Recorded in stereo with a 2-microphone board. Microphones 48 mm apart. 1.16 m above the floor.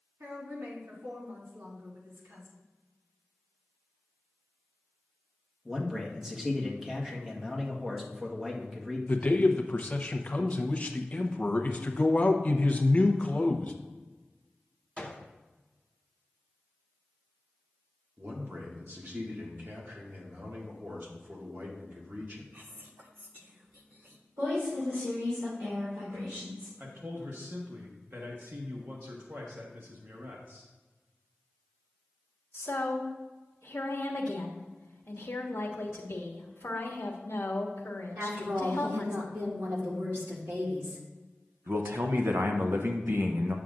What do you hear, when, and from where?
0.2 s a woman speaking: 85° right, 2.5 m
5.7 s a man speaking: 10° right (ahead or behind), 1.5 m
9.1 s a man speaking: 30° left (ahead or behind), 0.8 m
15.0 s a gunshot: 30° left (ahead or behind), 0.6 m
18.2 s a man speaking: 50° right (ahead or behind), 1.7 m
22.5 s whispering: 50° right (ahead or behind), 1.2 m
24.4 s a woman speaking: 70° right (ahead or behind), 4 m
26.8 s a man speaking: 55° right (ahead or behind), 1.0 m
32.5 s a woman speaking: 65° left (ahead or behind), 1.2 m
38.2 s a woman speaking: 60° right (ahead or behind), 2 m
41.7 s a man speaking: 50° right (ahead or behind), 0.7 m